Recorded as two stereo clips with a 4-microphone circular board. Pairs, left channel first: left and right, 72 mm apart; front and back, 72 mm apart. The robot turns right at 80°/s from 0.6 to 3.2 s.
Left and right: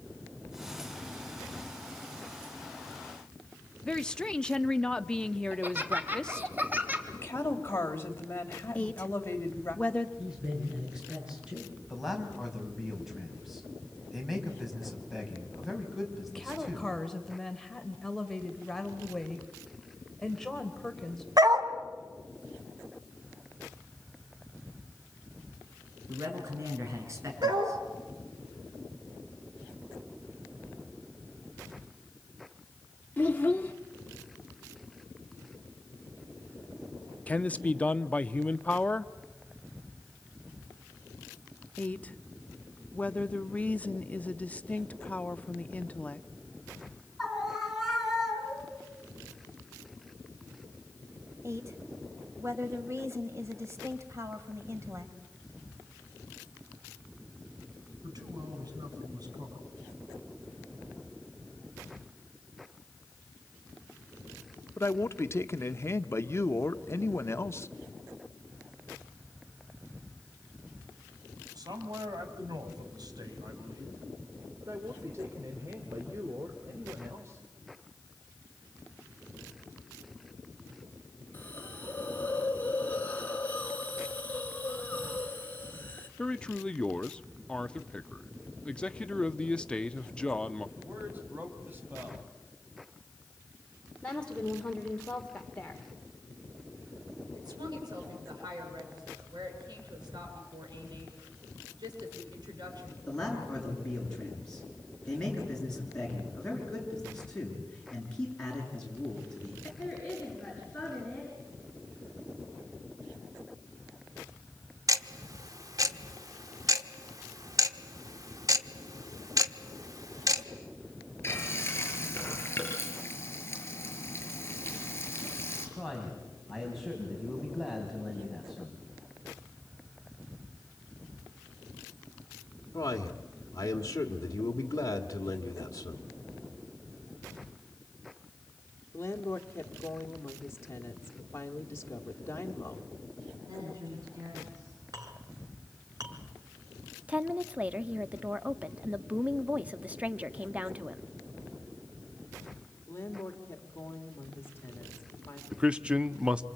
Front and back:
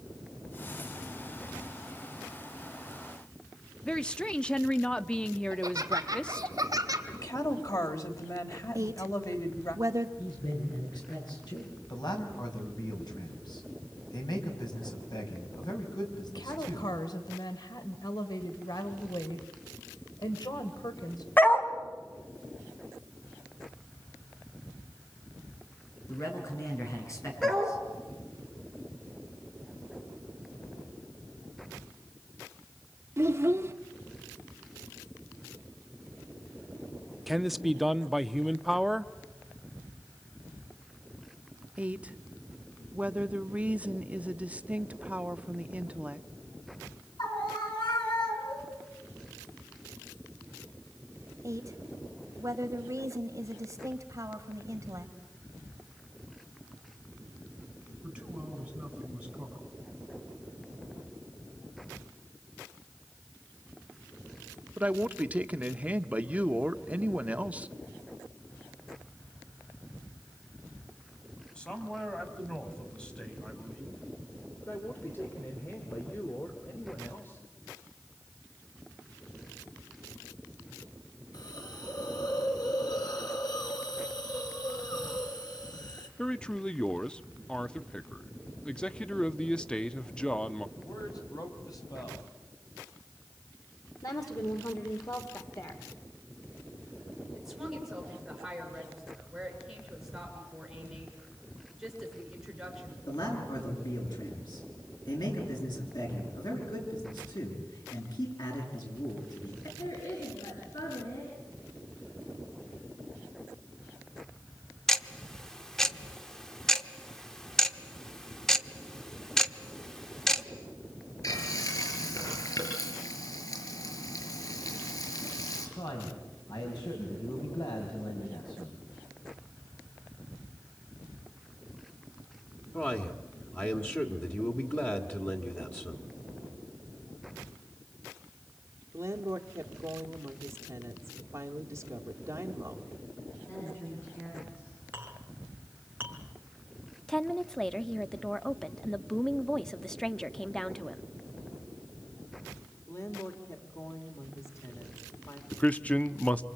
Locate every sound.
3.9 s a woman speaking: 40° left, 0.6 m
5.5 s laughter: 150° right, 3 m
7.1 s a woman speaking: 35° left, 2.5 m
8.8 s a woman speaking: 160° left, 1.1 m
10.2 s a man speaking: 10° right, 9.5 m
11.9 s a man speaking: 5° right, 5 m
16.3 s a woman speaking: 5° left, 2 m
21.4 s a dog barking: 65° right, 1.9 m
26.1 s a man speaking: 45° right, 6 m
27.4 s a dog barking: 85° right, 4 m
33.2 s a child speaking: 150° left, 0.9 m
37.3 s a man speaking: 95° left, 0.6 m
41.8 s a woman speaking: 130° left, 0.7 m
47.2 s a scream: straight ahead, 7 m
51.4 s a woman speaking: 135° right, 3 m
58.0 s a man speaking: 105° right, 6 m
64.8 s a man speaking: 120° left, 0.8 m
71.5 s a man speaking: 75° right, 4 m
74.6 s a man speaking: 50° right, 2 m
81.3 s a hiss: 25° left, 2.5 m
86.2 s a man speaking: 45° left, 0.6 m
90.8 s a man speaking: 30° right, 4 m
94.0 s a woman speaking: 15° left, 1.9 m
97.3 s a woman speaking: 95° right, 7.5 m
103.1 s a man speaking: 10° left, 7.5 m
109.8 s a woman speaking: 15° left, 8 m
114.9 s ticking: 80° right, 1.1 m
121.2 s frying: 35° left, 6 m
125.8 s a man speaking: straight ahead, 4.5 m
132.7 s a man speaking: 55° left, 1.6 m
138.9 s a woman speaking: 145° left, 1.2 m
143.4 s a woman speaking: 60° right, 8 m
144.9 s a clink: 115° right, 3.5 m
147.1 s a woman speaking: 65° right, 0.6 m
152.9 s a woman speaking: 40° left, 2 m
155.5 s a man speaking: 40° right, 0.7 m